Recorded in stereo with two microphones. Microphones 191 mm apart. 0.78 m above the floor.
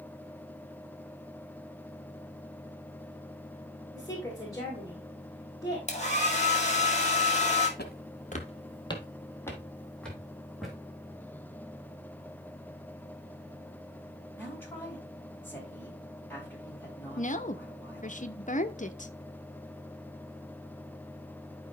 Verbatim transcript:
Secrets in Germany. Dick. Now try it, said he, after he had gnawed. No, for she'd burnt it.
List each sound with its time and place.
4.0 s a woman speaking: 20° left (ahead or behind), 3 m
5.9 s a hair dryer: 35° left (ahead or behind), 2.5 m
7.8 s footsteps: 55° left (ahead or behind), 1.2 m; by 10.8 s centre (ahead or behind), 3.5 m
14.4 s a woman speaking: 10° left (ahead or behind), 4.5 m
17.2 s a woman speaking: 40° left (ahead or behind), 0.8 m